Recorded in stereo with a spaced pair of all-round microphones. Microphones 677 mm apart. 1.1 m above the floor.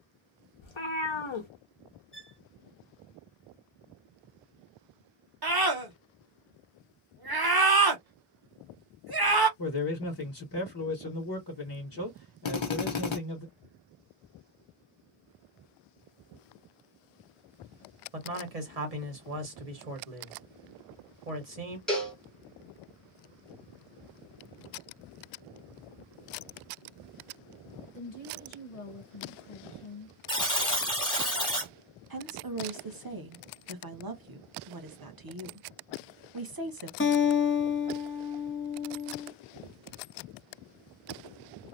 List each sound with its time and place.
0.6 s a cat meowing: 45° left (ahead or behind), 0.7 m
2.1 s a violin: 35° left (ahead or behind), 0.9 m
5.4 s a scream: 35° right (ahead or behind), 0.9 m
9.6 s a man speaking: 30° left (ahead or behind), 0.8 m
12.4 s a drill: 45° left (ahead or behind), 0.7 m
18.1 s a man speaking: 60° right (ahead or behind), 1.3 m
21.9 s a cowbell: centre (ahead or behind), 0.9 m
27.9 s a woman speaking: 60° left (ahead or behind), 1.1 m
30.3 s a buzzer: 5° left (ahead or behind), 1.2 m
32.1 s a woman speaking: 35° right (ahead or behind), 0.6 m
37.0 s a guitar: 20° left (ahead or behind), 0.8 m